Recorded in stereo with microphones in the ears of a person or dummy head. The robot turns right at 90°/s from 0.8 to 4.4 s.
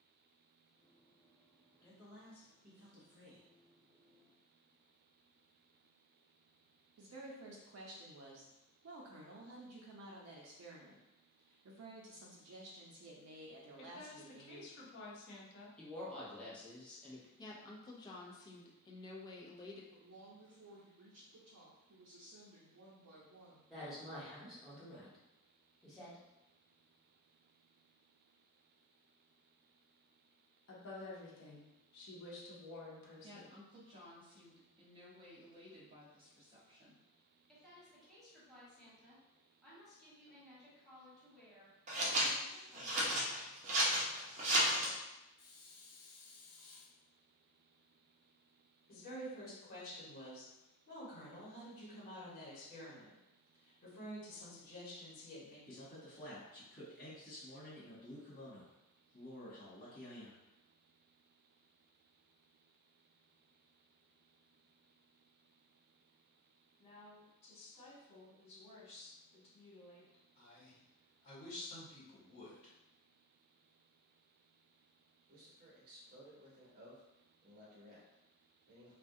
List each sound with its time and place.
1.8 s a man speaking: 160° left, 0.8 m; by 3.5 s 50° right, 0.8 m
7.0 s a woman speaking: 80° right, 0.6 m
13.8 s a woman speaking: 65° left (ahead or behind), 0.8 m
15.8 s a woman speaking: 10° left (ahead or behind), 0.7 m
17.4 s a woman speaking: 25° left (ahead or behind), 0.5 m
19.9 s a woman speaking: 85° right, 0.7 m
23.7 s a woman speaking: 5° left (ahead or behind), 1.1 m
30.7 s a woman speaking: 70° left (ahead or behind), 0.7 m
33.2 s a woman speaking: 25° right (ahead or behind), 1.1 m
37.5 s a woman speaking: 5° left (ahead or behind), 1.3 m
41.9 s scissors: 40° right (ahead or behind), 0.6 m
45.4 s a hiss: 30° left (ahead or behind), 1.1 m
48.9 s a woman speaking: 40° left (ahead or behind), 0.9 m
55.7 s a man speaking: 50° left (ahead or behind), 1.6 m
66.8 s a woman speaking: 35° left (ahead or behind), 1.4 m
70.4 s a man speaking: 50° left (ahead or behind), 1.4 m
75.3 s a man speaking: 45° right (ahead or behind), 0.8 m